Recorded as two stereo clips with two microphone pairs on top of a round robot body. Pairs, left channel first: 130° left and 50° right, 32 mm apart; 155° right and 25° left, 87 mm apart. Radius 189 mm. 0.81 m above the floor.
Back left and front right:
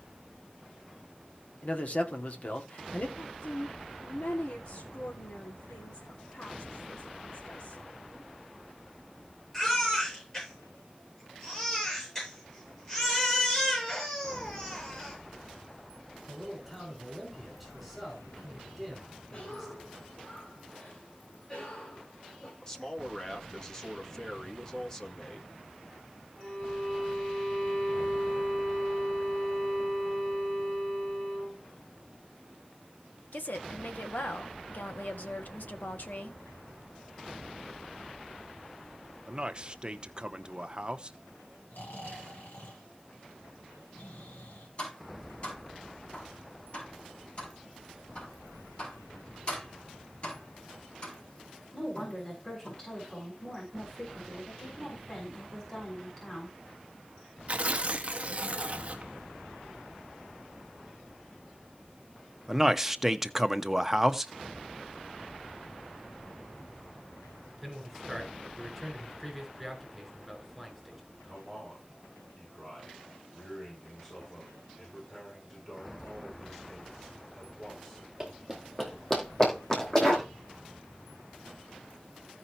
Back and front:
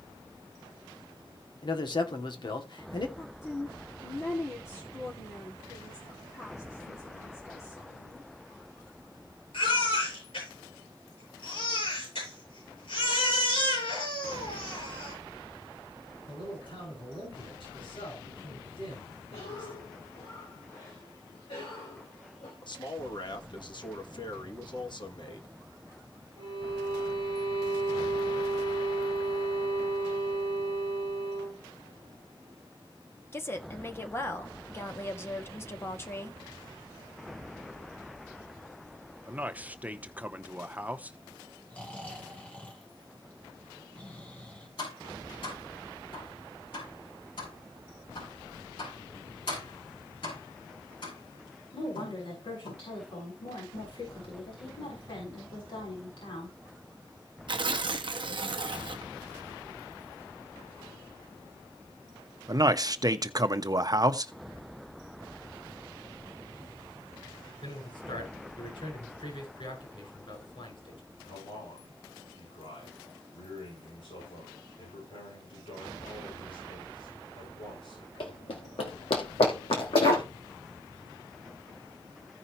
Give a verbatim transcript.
Another Zeppelin was built, and it in many extraordinary things have passed the little town of Olympia to the south became dim. A smaller raft as a sort of ferry was also made. Kiss it and make it well, gallantly observed Mister Baldry. A nice state to come into a house. No wonder that Bertram telephoned more and more frequently that he had a friend that was dining in town. A nice state to come into a house. Then when he started, he returned to his previous preoccupation about the flying station. How long? He cried, rearing himself up and preparing to dart all of his things at once.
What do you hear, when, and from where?
1.6 s a man speaking: 175° left, 2 m
3.2 s a woman speaking: 150° left, 2 m
9.5 s a baby crying: 155° right, 9.5 m
16.3 s a man speaking: 140° right, 5.5 m
19.3 s a cough: 160° right, 4 m
22.6 s a man speaking: 160° right, 2 m
26.4 s a violin: 145° right, 9.5 m
33.3 s a woman speaking: 145° left, 1.9 m
39.2 s a man speaking: 35° right, 1.1 m
41.7 s snoring: 130° left, 1.6 m
44.8 s tapping: 175° right, 6.5 m
51.7 s a woman speaking: 160° right, 7 m
57.5 s tearing paper: straight ahead, 0.8 m
62.5 s a man speaking: 25° left, 1.1 m
67.6 s a man speaking: 140° right, 5.5 m
71.2 s a man speaking: 160° right, 8.5 m
78.2 s running footsteps: 130° right, 1.2 m; by 80.2 s 160° right, 4 m